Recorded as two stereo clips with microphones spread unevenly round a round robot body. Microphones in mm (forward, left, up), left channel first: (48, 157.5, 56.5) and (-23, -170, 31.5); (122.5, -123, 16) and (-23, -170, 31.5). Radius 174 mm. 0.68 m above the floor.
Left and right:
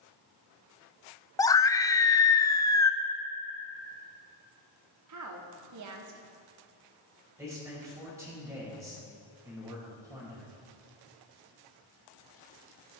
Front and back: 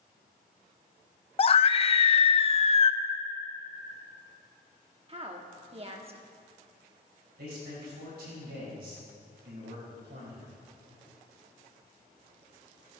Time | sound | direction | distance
1.4 | a scream | 5° right | 0.6 m
5.1 | a woman speaking | 115° right | 1.6 m
7.4 | a man speaking | 175° left | 4 m